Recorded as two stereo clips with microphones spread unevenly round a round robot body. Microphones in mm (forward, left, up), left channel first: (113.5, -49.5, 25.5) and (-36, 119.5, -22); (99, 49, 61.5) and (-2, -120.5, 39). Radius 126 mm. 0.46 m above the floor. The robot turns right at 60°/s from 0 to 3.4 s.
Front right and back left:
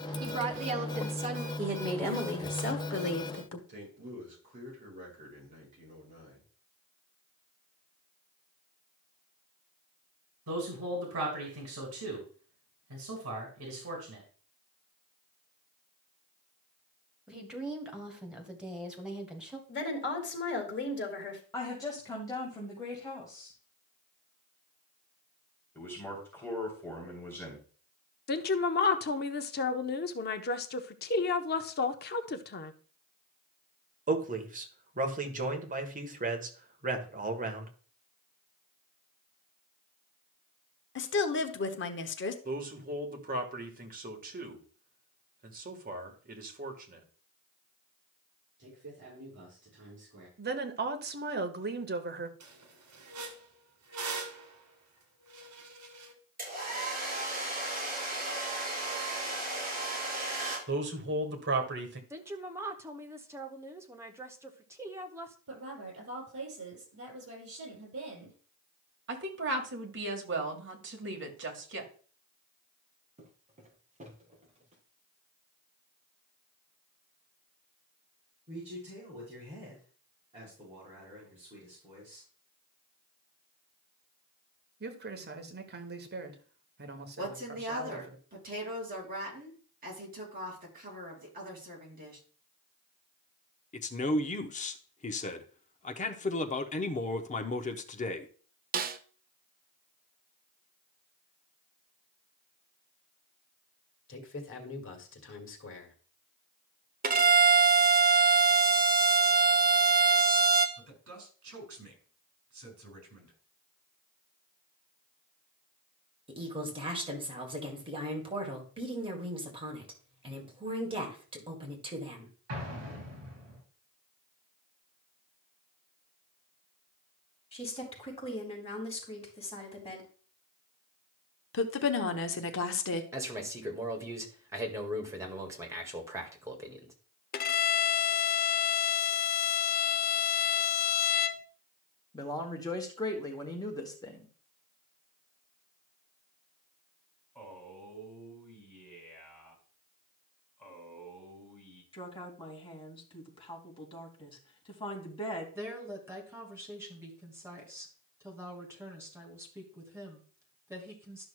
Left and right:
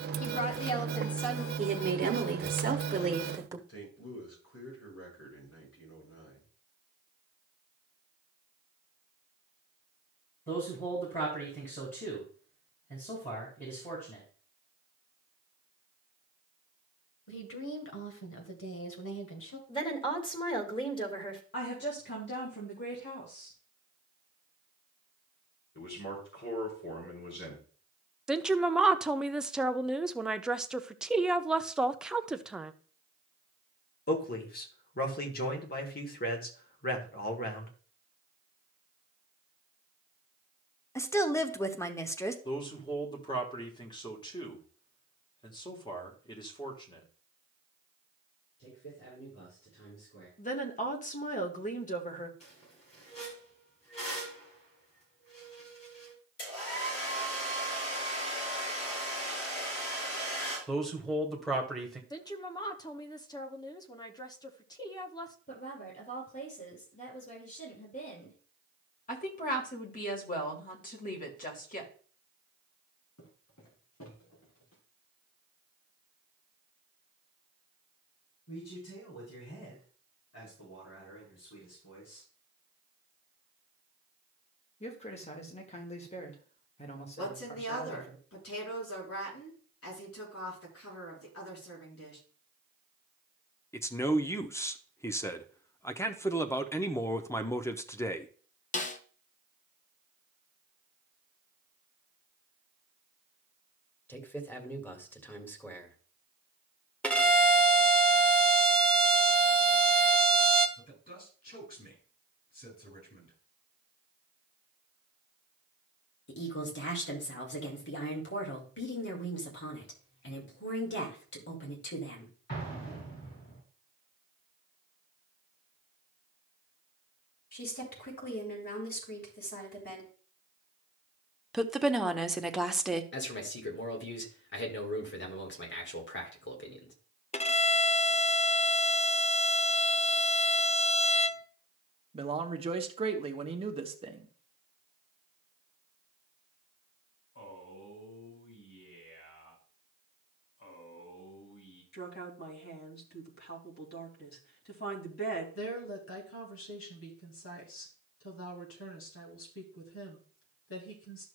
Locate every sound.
0.2 s a woman speaking: 90° left, 1.1 m; by 1.5 s 170° left, 1.1 m
1.6 s a woman speaking: 165° right, 1.3 m; by 3.6 s 60° right, 1.3 m
3.7 s a man speaking: 75° left, 6 m
10.5 s a man speaking: 115° left, 3 m
17.3 s a woman speaking: 50° left, 2 m
19.7 s a woman speaking: 5° right, 2 m
21.5 s a woman speaking: 30° left, 2.5 m
25.8 s a man speaking: 40° left, 3 m
28.3 s a woman speaking: 50° right, 0.8 m
34.1 s a man speaking: 100° left, 1.5 m
41.0 s a woman speaking: 20° right, 1.1 m
42.5 s a man speaking: 125° left, 1.6 m
48.6 s a man speaking: 95° left, 5.5 m
50.4 s a woman speaking: 110° left, 1.2 m
52.4 s a squeak: 125° left, 2 m
56.4 s a hair dryer: 80° left, 6.5 m
60.7 s a man speaking: 150° left, 1.5 m
62.1 s a woman speaking: 115° left, 0.9 m
65.5 s a woman speaking: 115° left, 6 m
69.1 s a woman speaking: 110° left, 2.0 m
73.2 s footsteps: 70° left, 2.5 m
78.5 s a man speaking: 65° left, 5.5 m
84.8 s a man speaking: 120° left, 1.3 m
87.2 s a woman speaking: 80° left, 5 m
93.7 s a man speaking: 15° right, 0.9 m
98.7 s a snare drum: 110° left, 0.7 m
104.1 s a man speaking: 25° right, 2.0 m
107.0 s a violin: 150° left, 0.9 m
110.8 s a man speaking: 110° left, 5.5 m
116.3 s a woman speaking: 75° left, 2 m
122.5 s an explosion: 115° left, 4 m
127.5 s a woman speaking: 20° left, 4.5 m
131.5 s a woman speaking: 40° right, 1.1 m
133.1 s a man speaking: 65° left, 1.9 m
137.3 s a violin: straight ahead, 0.7 m
142.1 s a man speaking: 130° right, 1.1 m
147.3 s a man speaking: 40° left, 5.5 m
151.9 s a woman speaking: 20° left, 3 m
155.6 s a woman speaking: 55° left, 3 m